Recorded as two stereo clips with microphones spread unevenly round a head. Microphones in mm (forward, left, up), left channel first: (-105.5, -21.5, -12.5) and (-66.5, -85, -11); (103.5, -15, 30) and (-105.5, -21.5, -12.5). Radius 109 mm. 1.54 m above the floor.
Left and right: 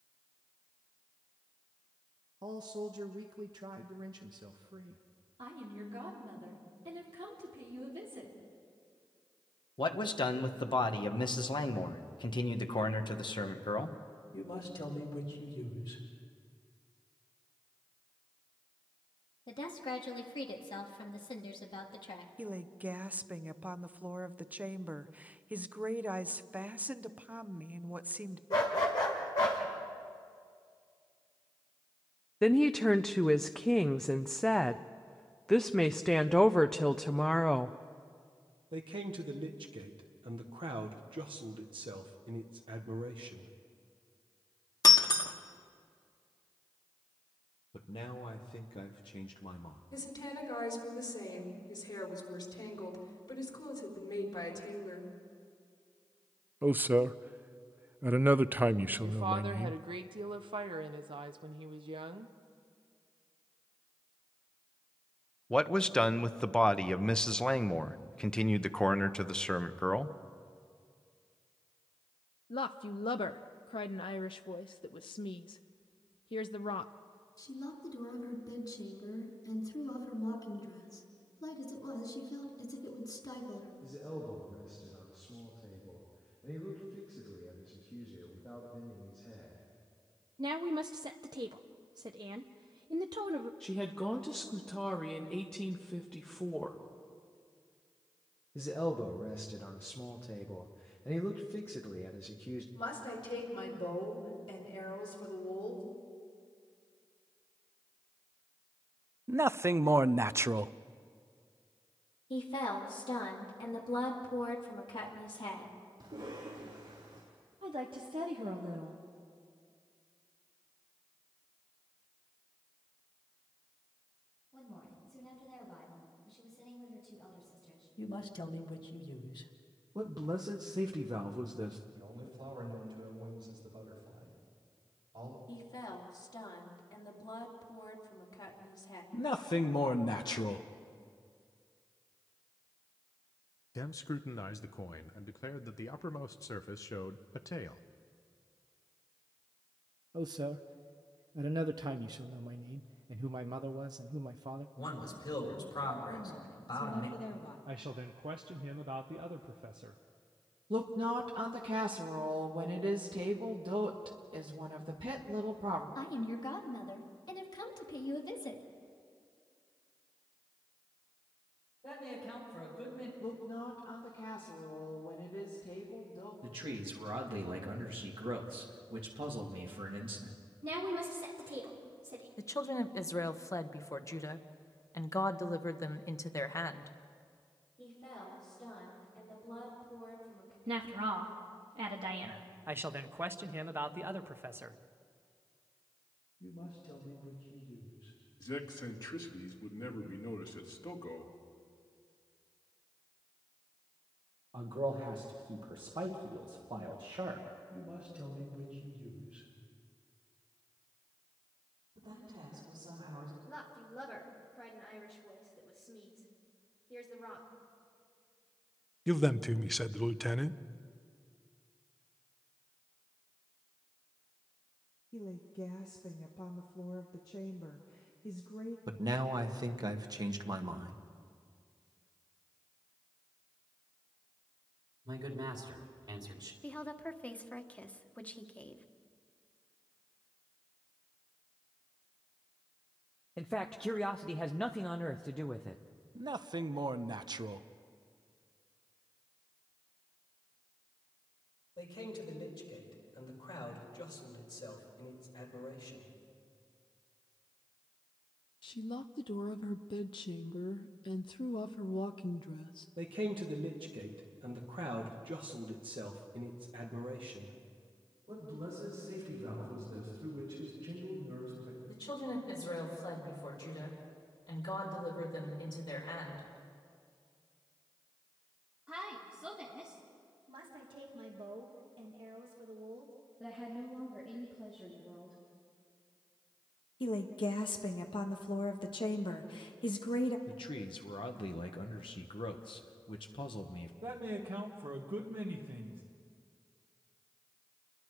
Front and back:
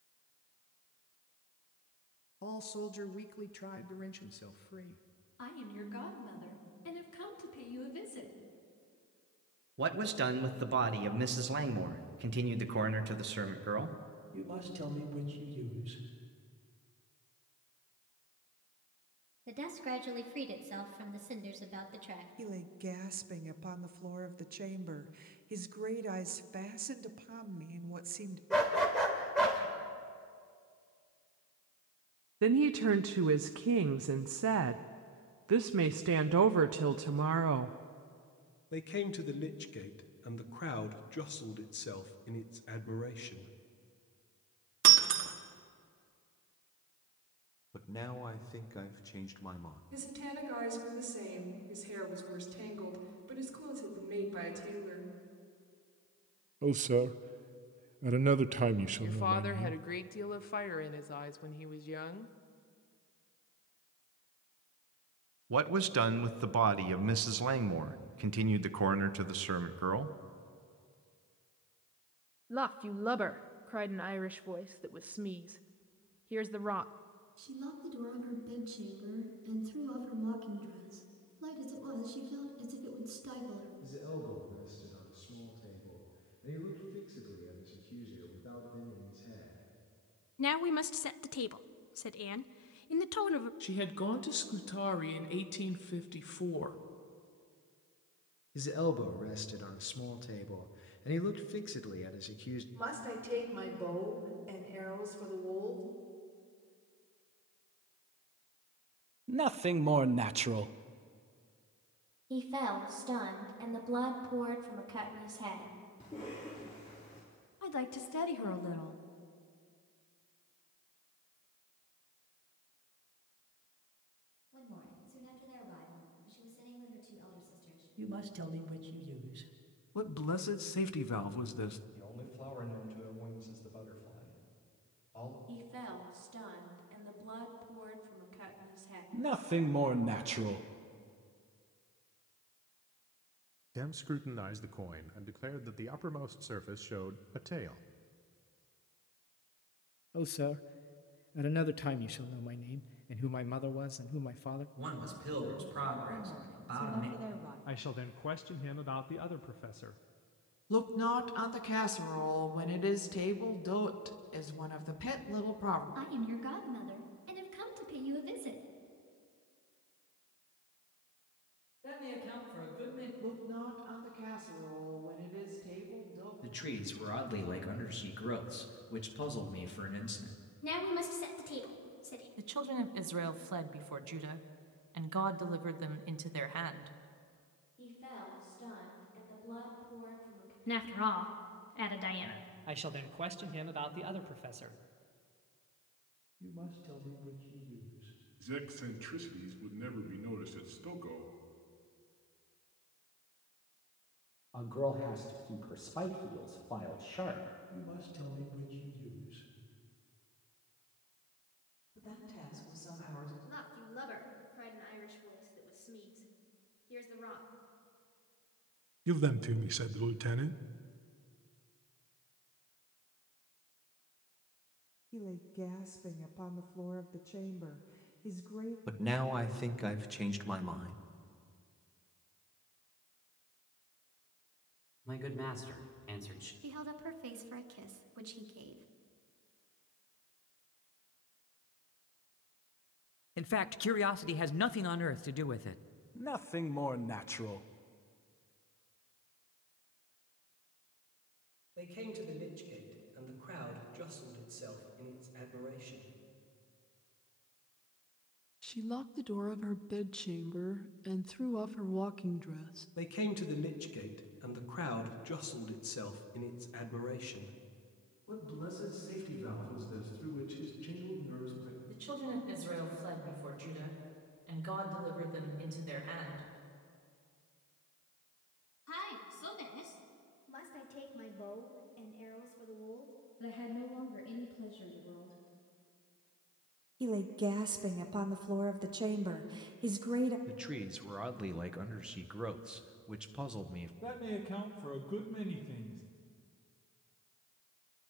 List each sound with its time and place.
2.4 s a man speaking: 25° right, 1.0 m
5.4 s a woman speaking: 15° right, 3.5 m
9.8 s a man speaking: 135° left, 1.4 m
14.3 s a man speaking: 120° left, 4 m
19.5 s a woman speaking: 120° left, 2 m
22.4 s a woman speaking: 130° right, 0.9 m
28.5 s a dog barking: 85° left, 2.5 m
32.4 s a woman speaking: 155° right, 0.6 m
38.7 s a man speaking: 40° right, 1.4 m
44.8 s breaking glass: 145° left, 1.7 m
47.7 s a man speaking: 80° left, 1.1 m
49.9 s a woman speaking: 140° left, 4.5 m
56.6 s a man speaking: 120° right, 0.6 m
59.0 s a woman speaking: 45° right, 0.8 m
65.5 s a man speaking: 160° right, 0.9 m
72.5 s a woman speaking: 100° left, 0.5 m
77.4 s a woman speaking: 150° left, 4.5 m
83.8 s a man speaking: 40° left, 3 m
90.4 s a woman speaking: 5° right, 0.7 m
93.6 s a woman speaking: 35° left, 1.2 m
98.5 s a man speaking: 40° left, 1.2 m
102.7 s a woman speaking: 100° left, 4.5 m
109.3 s a man speaking: 115° right, 0.6 m
112.3 s a woman speaking: 110° left, 3 m
116.0 s a cough: 65° right, 4.5 m
117.6 s a woman speaking: 10° right, 1.1 m
124.5 s a woman speaking: 50° left, 8.5 m
128.0 s a man speaking: 140° left, 2 m
129.9 s a man speaking: 15° left, 1.0 m
131.9 s a man speaking: 50° right, 8 m
135.5 s a woman speaking: 145° left, 3.5 m
139.1 s a man speaking: 115° left, 0.9 m
143.8 s a man speaking: 100° left, 0.6 m
150.1 s a man speaking: 25° right, 0.6 m
154.8 s a man speaking: 140° left, 6 m
156.1 s a woman speaking: 100° left, 2.5 m
157.7 s a man speaking: 30° right, 0.6 m
160.7 s a woman speaking: 15° right, 1.7 m
165.9 s a woman speaking: 145° left, 3 m
171.8 s a man speaking: 55° left, 9 m
173.2 s a woman speaking: 130° left, 2.5 m
176.4 s a man speaking: 35° right, 2 m
180.6 s a woman speaking: 15° right, 4 m
182.4 s a woman speaking: 170° left, 1.3 m
187.8 s a woman speaking: 55° left, 5 m
190.7 s a woman speaking: 35° right, 2 m
192.7 s a man speaking: 120° right, 1.3 m
196.4 s a man speaking: 100° left, 3 m
198.4 s a man speaking: 150° left, 2.5 m
204.5 s a man speaking: 70° right, 1.8 m
207.7 s a man speaking: 25° left, 9 m
211.9 s a woman speaking: 50° right, 9.5 m
213.4 s a woman speaking: 45° left, 3.5 m
219.1 s a man speaking: 150° right, 0.9 m
225.1 s a woman speaking: 70° left, 0.9 m
228.9 s a man speaking: 90° right, 1.7 m
235.1 s a man speaking: 75° right, 3.5 m
236.6 s a woman speaking: 165° right, 1.6 m
243.4 s a man speaking: 35° left, 0.6 m
246.2 s a man speaking: 70° right, 0.8 m
251.8 s a man speaking: 125° left, 5.5 m
258.6 s a woman speaking: 90° left, 0.6 m
263.0 s a man speaking: 20° right, 1.9 m
268.3 s a man speaking: 15° right, 7.5 m
271.9 s a woman speaking: 125° left, 5.5 m
278.9 s a woman speaking: 20° left, 2.5 m
280.5 s a woman speaking: 55° right, 2 m
283.4 s a woman speaking: 30° left, 2.5 m
287.0 s a woman speaking: 110° left, 1.4 m
290.5 s a man speaking: 95° left, 1.1 m
294.0 s a man speaking: 65° right, 1.6 m